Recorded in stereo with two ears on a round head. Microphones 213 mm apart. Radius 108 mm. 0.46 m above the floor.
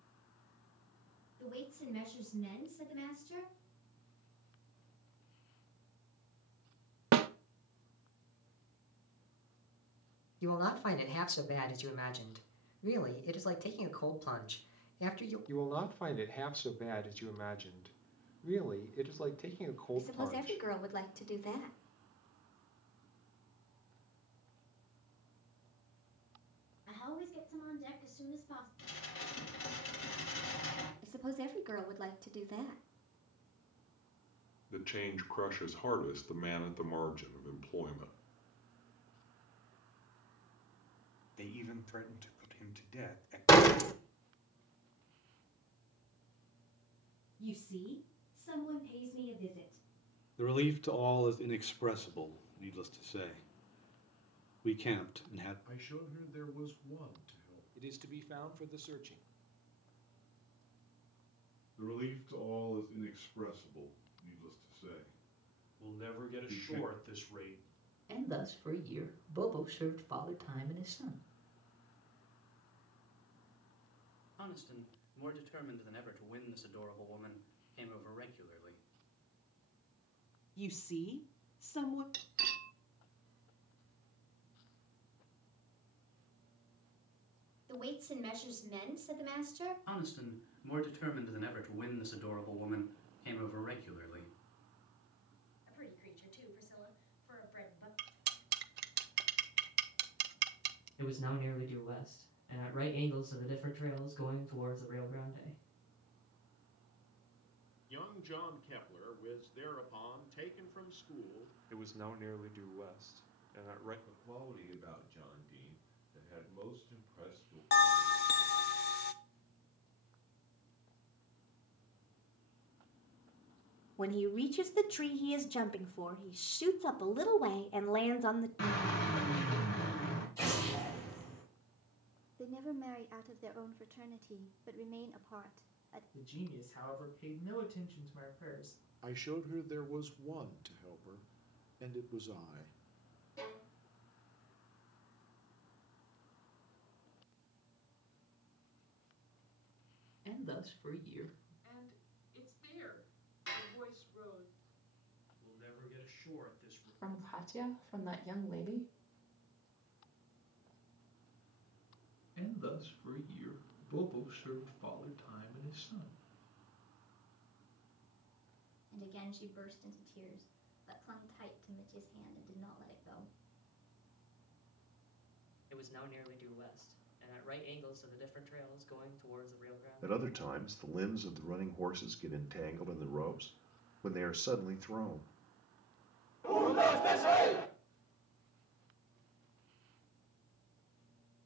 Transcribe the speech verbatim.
The weights and measures men, said the master. You will not find it half so bad as you imagined. Really, it is like taking a cold plunge. After you... You will not find it half so bad as you imagined. Really, it is like taking a cold plunge. I suppose plunge. Every girl would like to do that. I always get some on deck as soon as possible. I suppose every girl would like to do that. The change crushes hardest the man at the margin of employment. They even threatened to put him to death at... You see? Someone pays me a visit. The relief to all is inexpressible, needless to say. We camped and had... I showed her there was one to help. It is to be found for the searching. The relief to all is inexpressible, needless to say. We'll never get ashore at this rate. And thus, for a year, Bobo served Father Time and his son. Honeston, more determined than ever to win this adorable woman, came over regularly. You see? Someone... The weights and measures men, said the master. Honeston, more determined than ever to win this adorable woman, came over regularly. A pretty creature, too, Priscilla, for a bread and butter. It was now nearly due west, and at right angles to the different trails going towards the Rio Grande. Young John Kepler was thereupon taken from school. It was now nearly due west, and at right... The quality about John Dean that had most impressed the... When he reaches the tree he is jumping for, he shoots up a little way and lands on the... They never marry out of their own fraternity, but remain apart. At... The genius, however, paid no attention to my prayers. I showed her there was one to help her, and it was I. And thus for a year. And it's there. The voice rose. We'll never get ashore at this rate. From Katya? From that young lady? And thus for a year, Bobo served Father Time and his son. And again she burst into tears, but clung tight to Mitch's hand and did not let it go. It was now nearly due west, and at right angles to the different trails going towards the Rio Grande. At other times, the limbs of the running horses get entangled in the ropes when they are suddenly thrown.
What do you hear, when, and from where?
1.4 s a woman speaking: 55° left (ahead or behind), 6.5 m
7.1 s a snare drum: 70° right (ahead or behind), 0.5 m
10.4 s a man speaking: 60° left (ahead or behind), 1.6 m
15.5 s a man speaking: 5° left (ahead or behind), 1.0 m
20.0 s a woman speaking: 40° left (ahead or behind), 1.7 m
26.9 s a woman speaking: 40° left (ahead or behind), 6 m
28.8 s dishes clattering: 55° left (ahead or behind), 1.6 m
31.0 s a woman speaking: 20° right (ahead or behind), 1.2 m
34.7 s a man speaking: 35° left (ahead or behind), 1.3 m
41.4 s a man speaking: 30° left (ahead or behind), 1.4 m
43.5 s a door slam: 15° left (ahead or behind), 1.1 m
47.4 s a woman speaking: 45° left (ahead or behind), 4.5 m
50.4 s a man speaking: 25° left (ahead or behind), 0.8 m
55.6 s a man speaking: 75° left (ahead or behind), 6 m
57.8 s a man speaking: 40° right (ahead or behind), 1.0 m
61.8 s a man speaking: 55° left (ahead or behind), 5.5 m
65.8 s a man speaking: 20° left (ahead or behind), 3.5 m
68.1 s a man speaking: 15° right (ahead or behind), 2.5 m
74.4 s a man speaking: 60° left (ahead or behind), 2.5 m
80.6 s a woman speaking: 25° left (ahead or behind), 0.8 m
82.1 s cutlery clinking: 40° right (ahead or behind), 0.6 m
87.7 s a woman speaking: 20° right (ahead or behind), 2 m
89.9 s a man speaking: 80° left, 5 m
95.7 s a woman speaking: 70° left (ahead or behind), 3.5 m
98.0 s cutlery clinking: 45° right (ahead or behind), 0.7 m
101.0 s a man speaking: 75° left (ahead or behind), 4.5 m
107.9 s a man speaking: 35° left (ahead or behind), 1.9 m
111.7 s a man speaking: 15° right (ahead or behind), 1.0 m
114.1 s a man speaking: 15° right (ahead or behind), 3 m
117.7 s a bell: 45° left (ahead or behind), 0.5 m
124.0 s a woman speaking: 25° left (ahead or behind), 1.1 m
128.6 s a drill: 45° left (ahead or behind), 2.5 m
130.4 s an explosion: 15° left (ahead or behind), 4 m
132.4 s a woman speaking: 10° right (ahead or behind), 0.7 m
136.1 s a man speaking: 55° left (ahead or behind), 4.5 m
139.0 s a man speaking: 15° right (ahead or behind), 0.8 m
143.4 s a violin: 15° left (ahead or behind), 2.5 m
150.2 s a man speaking: 30° left (ahead or behind), 2 m
151.6 s a woman speaking: 70° left (ahead or behind), 4 m
153.5 s dishes clattering: 50° left (ahead or behind), 3.5 m
155.4 s a man speaking: 45° left (ahead or behind), 6 m
157.0 s a woman speaking: 15° left (ahead or behind), 3 m
162.4 s a man speaking: 60° left (ahead or behind), 4.5 m
168.9 s a woman speaking: 55° left (ahead or behind), 5 m
175.7 s a man speaking: 60° left (ahead or behind), 2.5 m
180.0 s a man speaking: 15° right (ahead or behind), 0.9 m
186.4 s a shout: 10° left (ahead or behind), 1.1 m